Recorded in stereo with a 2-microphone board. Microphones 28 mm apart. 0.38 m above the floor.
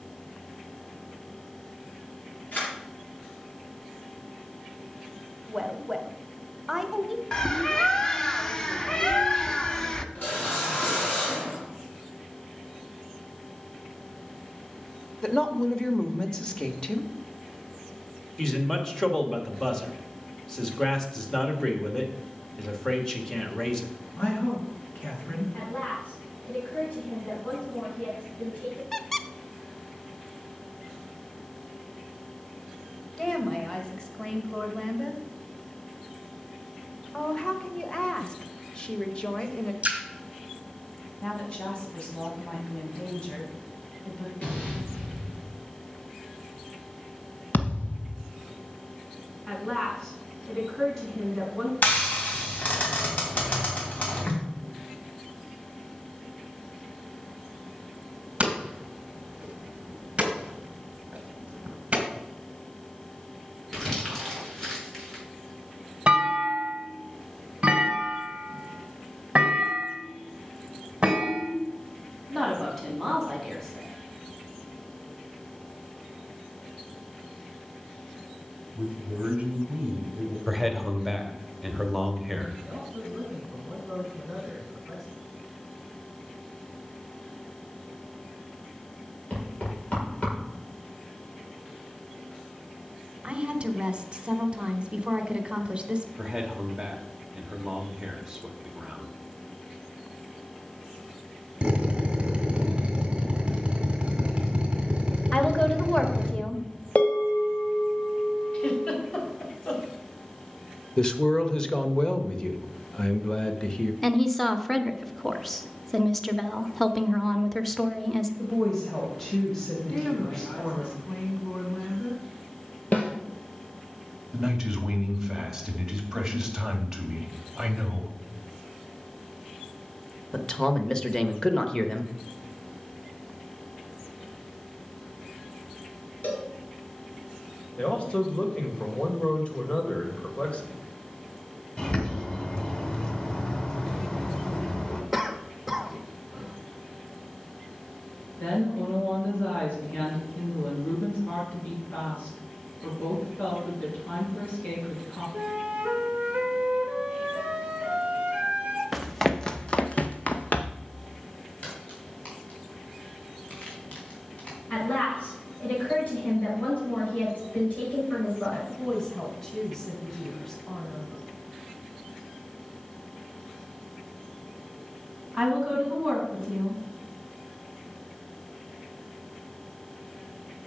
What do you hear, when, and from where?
2.5 s a camera shutter: 70° left (ahead or behind), 6 m
5.5 s a woman speaking: 10° right (ahead or behind), 1.1 m
7.3 s a bird: 20° left (ahead or behind), 0.7 m
10.2 s a whoosh: 75° left (ahead or behind), 4 m
15.2 s a woman speaking: 30° left (ahead or behind), 1.0 m
18.4 s a man speaking: 20° left (ahead or behind), 1.4 m
24.2 s a man speaking: 75° left (ahead or behind), 4.5 m
25.5 s a woman speaking: 55° left (ahead or behind), 4 m
28.9 s a squeak: 15° left (ahead or behind), 0.6 m
33.2 s a woman speaking: 30° left (ahead or behind), 2.0 m
37.1 s a woman speaking: 30° left (ahead or behind), 1.3 m
39.8 s a splash: 35° right (ahead or behind), 3.5 m
41.2 s a woman speaking: 35° left (ahead or behind), 3 m
44.4 s an explosion: 55° left (ahead or behind), 4.5 m
47.5 s a thud: 85° left, 1.2 m
49.5 s a woman speaking: 15° left (ahead or behind), 5 m
51.8 s frying: 65° left (ahead or behind), 2.5 m
58.4 s hammering: 40° right (ahead or behind), 3 m
63.7 s crumpling: 20° left (ahead or behind), 5.5 m
66.1 s a clunk: 30° right (ahead or behind), 3 m
72.3 s a woman speaking: 5° left (ahead or behind), 3 m
78.8 s a man speaking: 35° right (ahead or behind), 2.5 m
80.5 s a man speaking: centre (ahead or behind), 1.3 m
82.6 s a man speaking: 10° left (ahead or behind), 5 m
89.3 s knocking: 50° left (ahead or behind), 6 m
93.2 s a woman speaking: 35° right (ahead or behind), 1.1 m
96.2 s a man speaking: 5° right (ahead or behind), 1.3 m
101.6 s a drill: 30° right (ahead or behind), 2 m
105.3 s a woman speaking: 40° left (ahead or behind), 1.5 m
107.0 s a bell: 50° left (ahead or behind), 1.3 m
108.5 s a giggle: 45° left (ahead or behind), 2 m
111.0 s a man speaking: 30° left (ahead or behind), 0.9 m
114.0 s a woman speaking: 10° left (ahead or behind), 0.8 m
118.4 s a woman speaking: 15° left (ahead or behind), 1.9 m
119.9 s a woman speaking: 65° left (ahead or behind), 3.5 m
122.9 s a snare drum: 55° left (ahead or behind), 2.5 m
124.3 s a man speaking: 10° right (ahead or behind), 1.9 m
130.3 s a man speaking: 25° left (ahead or behind), 0.9 m
136.2 s a cowbell: 90° left, 1.9 m
137.8 s a man speaking: 40° left (ahead or behind), 1.9 m
141.8 s a bird: 35° left (ahead or behind), 1.8 m
145.1 s a cough: 5° right (ahead or behind), 0.9 m
148.4 s a woman speaking: 65° left (ahead or behind), 5.5 m
155.3 s a flute: 35° right (ahead or behind), 2.5 m
158.9 s running footsteps: centre (ahead or behind), 0.9 m; by 160.9 s 70° left (ahead or behind), 1.1 m
161.6 s a crack: 50° left (ahead or behind), 3.5 m
164.7 s a woman speaking: 50° left (ahead or behind), 6 m
168.7 s a woman speaking: 15° left (ahead or behind), 1.8 m
175.3 s a woman speaking: 10° left (ahead or behind), 4 m